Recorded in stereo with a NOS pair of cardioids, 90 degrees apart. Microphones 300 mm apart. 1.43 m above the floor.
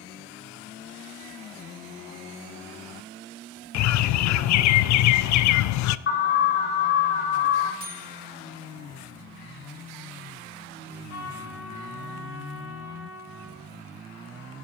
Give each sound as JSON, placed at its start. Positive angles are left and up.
{"t": 3.7, "sound": "a bird", "azimuth_deg": 70, "distance_m": 0.5}
{"t": 6.1, "sound": "an alarm", "azimuth_deg": 45, "distance_m": 5.0}
{"t": 7.8, "sound": "a buzzer", "azimuth_deg": -30, "distance_m": 2.0}
{"t": 10.9, "sound": "a trumpet", "azimuth_deg": 65, "distance_m": 7.5}